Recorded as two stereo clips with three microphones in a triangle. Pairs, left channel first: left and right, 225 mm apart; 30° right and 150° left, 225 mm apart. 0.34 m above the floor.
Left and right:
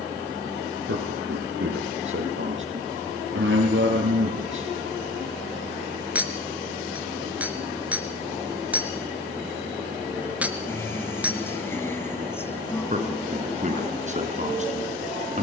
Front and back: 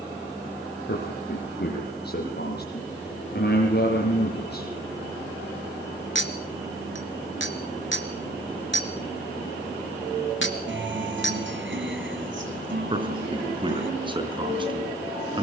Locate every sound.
0.9 s a man speaking: 65° right, 5 m
6.2 s a clink: 5° right, 2.5 m
10.7 s a guitar: 170° left, 2 m
12.9 s a man speaking: 145° right, 4.5 m